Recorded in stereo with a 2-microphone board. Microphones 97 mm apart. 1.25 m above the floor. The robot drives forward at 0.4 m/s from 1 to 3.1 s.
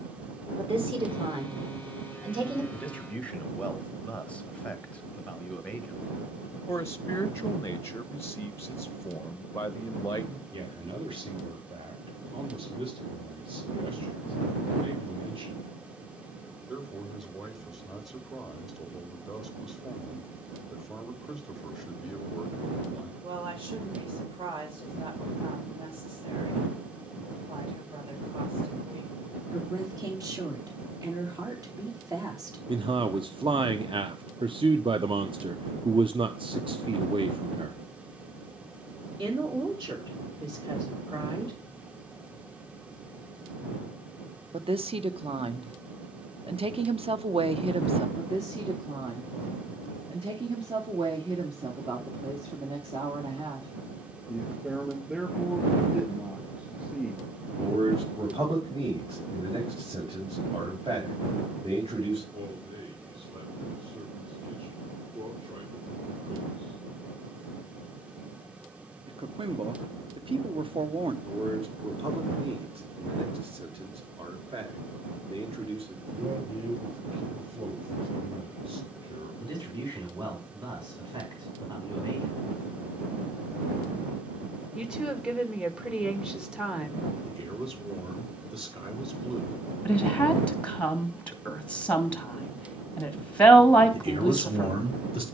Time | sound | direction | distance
0.6 | a woman speaking | 65° right (ahead or behind) | 4 m
2.7 | a man speaking | 15° left (ahead or behind) | 1.4 m
6.7 | a man speaking | 25° left (ahead or behind) | 0.7 m
10.5 | a man speaking | 70° right (ahead or behind) | 3 m
16.7 | a man speaking | 5° right (ahead or behind) | 2.5 m
23.2 | a woman speaking | 65° right (ahead or behind) | 6.5 m
29.5 | a woman speaking | 40° right (ahead or behind) | 3.5 m
32.7 | a man speaking | 60° right (ahead or behind) | 0.6 m
39.2 | a woman speaking | 65° right (ahead or behind) | 2.5 m
44.5 | a woman speaking | 80° right | 0.9 m
48.2 | a woman speaking | 75° right (ahead or behind) | 2.5 m
54.3 | a man speaking | 10° right (ahead or behind) | 1.7 m
57.6 | a man speaking | 85° right | 5.5 m
62.3 | a man speaking | 90° right | 4 m
69.1 | a man speaking | 65° right (ahead or behind) | 0.8 m
71.2 | a man speaking | 80° right | 3 m
76.1 | a man speaking | 75° right (ahead or behind) | 4 m
79.4 | a man speaking | 55° right (ahead or behind) | 3.5 m
84.8 | a woman speaking | 10° right (ahead or behind) | 2 m
87.2 | a man speaking | 80° right | 5 m
89.8 | a woman speaking | 15° left (ahead or behind) | 2 m
93.9 | a man speaking | 75° right (ahead or behind) | 4 m